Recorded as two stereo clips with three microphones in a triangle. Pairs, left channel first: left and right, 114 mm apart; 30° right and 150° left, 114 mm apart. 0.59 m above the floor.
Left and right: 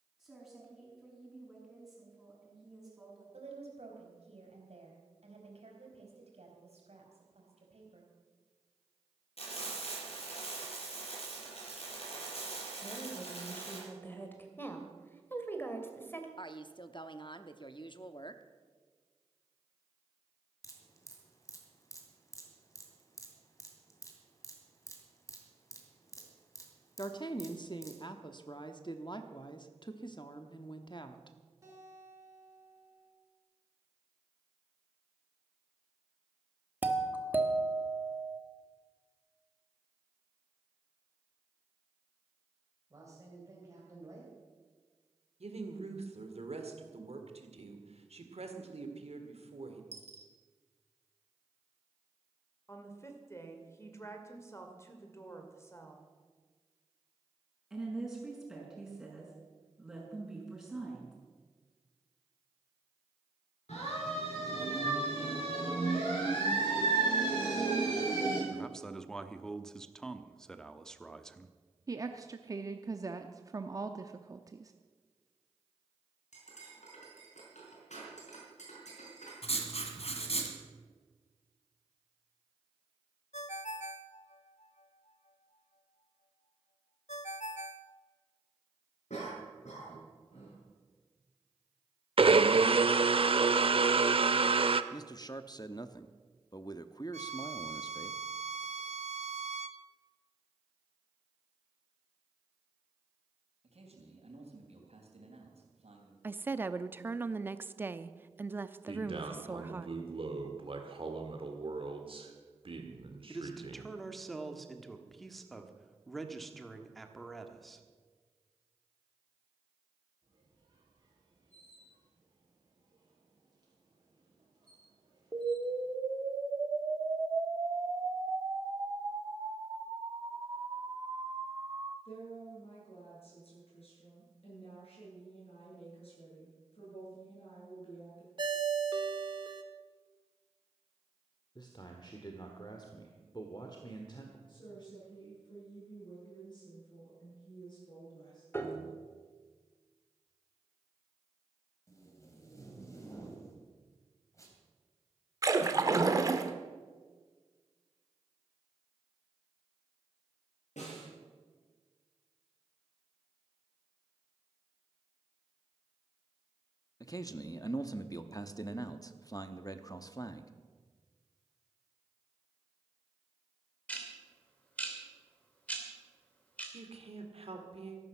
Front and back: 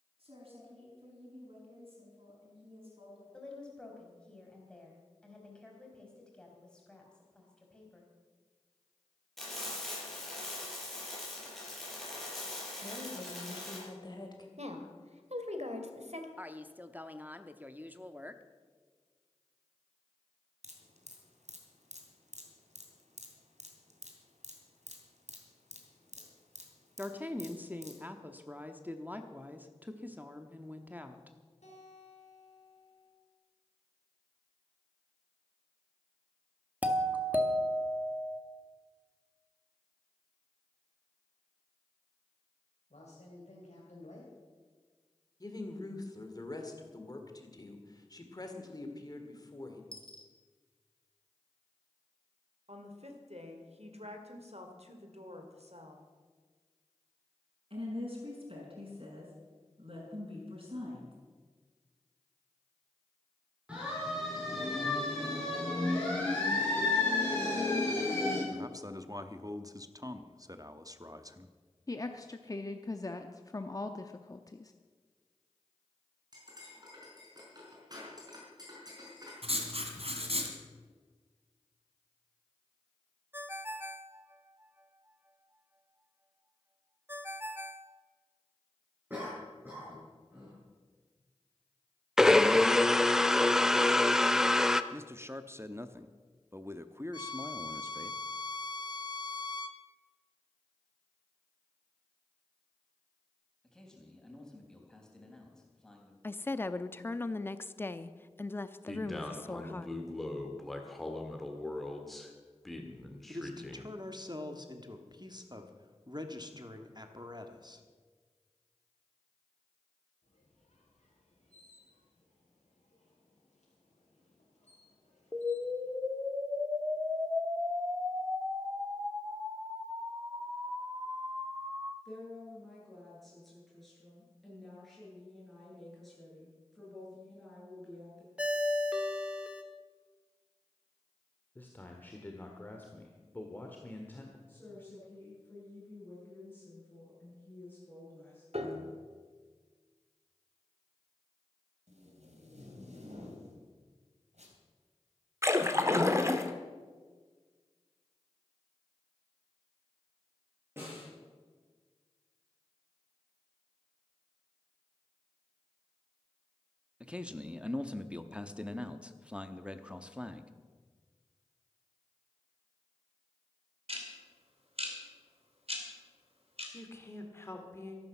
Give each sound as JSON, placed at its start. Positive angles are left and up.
{"t": 0.2, "sound": "a woman speaking", "azimuth_deg": -175, "distance_m": 6.0}
{"t": 3.3, "sound": "a woman speaking", "azimuth_deg": -115, "distance_m": 4.0}
{"t": 9.4, "sound": "frying", "azimuth_deg": 55, "distance_m": 7.5}
{"t": 12.8, "sound": "a woman speaking", "azimuth_deg": 20, "distance_m": 2.5}
{"t": 14.6, "sound": "a woman speaking", "azimuth_deg": 160, "distance_m": 2.0}
{"t": 16.4, "sound": "a woman speaking", "azimuth_deg": 80, "distance_m": 0.8}
{"t": 20.6, "sound": "dripping", "azimuth_deg": 150, "distance_m": 2.5}
{"t": 27.0, "sound": "a woman speaking", "azimuth_deg": 85, "distance_m": 1.0}
{"t": 31.6, "sound": "a guitar", "azimuth_deg": -25, "distance_m": 5.0}
{"t": 36.8, "sound": "a doorbell", "azimuth_deg": -150, "distance_m": 1.2}
{"t": 42.9, "sound": "a man speaking", "azimuth_deg": -30, "distance_m": 3.5}
{"t": 45.4, "sound": "a woman speaking", "azimuth_deg": -85, "distance_m": 2.0}
{"t": 49.9, "sound": "a dropped coin", "azimuth_deg": -75, "distance_m": 1.8}
{"t": 52.7, "sound": "a woman speaking", "azimuth_deg": 155, "distance_m": 1.8}
{"t": 57.7, "sound": "a woman speaking", "azimuth_deg": -175, "distance_m": 6.0}
{"t": 63.7, "sound": "a siren", "azimuth_deg": 70, "distance_m": 7.5}
{"t": 68.5, "sound": "a man speaking", "azimuth_deg": 170, "distance_m": 0.8}
{"t": 71.9, "sound": "a woman speaking", "azimuth_deg": -60, "distance_m": 0.7}
{"t": 76.3, "sound": "cutlery clinking", "azimuth_deg": 95, "distance_m": 4.5}
{"t": 79.4, "sound": "writing", "azimuth_deg": 120, "distance_m": 2.0}
{"t": 83.3, "sound": "a ringtone", "azimuth_deg": 80, "distance_m": 0.7}
{"t": 89.1, "sound": "a cough", "azimuth_deg": 75, "distance_m": 7.0}
{"t": 92.2, "sound": "a blender", "azimuth_deg": -125, "distance_m": 0.6}
{"t": 94.9, "sound": "a man speaking", "azimuth_deg": 100, "distance_m": 0.7}
{"t": 97.1, "sound": "a violin", "azimuth_deg": -85, "distance_m": 0.7}
{"t": 103.6, "sound": "a man speaking", "azimuth_deg": -115, "distance_m": 3.5}
{"t": 106.2, "sound": "a woman speaking", "azimuth_deg": -55, "distance_m": 0.5}
{"t": 108.9, "sound": "a man speaking", "azimuth_deg": -120, "distance_m": 1.6}
{"t": 113.3, "sound": "a man speaking", "azimuth_deg": 175, "distance_m": 1.4}
{"t": 120.2, "sound": "a squeak", "azimuth_deg": -40, "distance_m": 4.5}
{"t": 125.3, "sound": "an explosion", "azimuth_deg": -145, "distance_m": 1.4}
{"t": 132.1, "sound": "a woman speaking", "azimuth_deg": 55, "distance_m": 8.0}
{"t": 138.4, "sound": "a ringtone", "azimuth_deg": -130, "distance_m": 1.2}
{"t": 141.6, "sound": "a man speaking", "azimuth_deg": 40, "distance_m": 1.4}
{"t": 144.5, "sound": "a woman speaking", "azimuth_deg": 40, "distance_m": 9.0}
{"t": 148.5, "sound": "a piano", "azimuth_deg": 155, "distance_m": 1.6}
{"t": 151.9, "sound": "tape being pulled", "azimuth_deg": 150, "distance_m": 3.0}
{"t": 155.4, "sound": "a splash", "azimuth_deg": -150, "distance_m": 1.0}
{"t": 160.8, "sound": "a snare drum", "azimuth_deg": 80, "distance_m": 8.0}
{"t": 167.0, "sound": "a man speaking", "azimuth_deg": 80, "distance_m": 0.8}
{"t": 173.9, "sound": "ticking", "azimuth_deg": 165, "distance_m": 2.5}
{"t": 176.7, "sound": "a woman speaking", "azimuth_deg": -95, "distance_m": 2.0}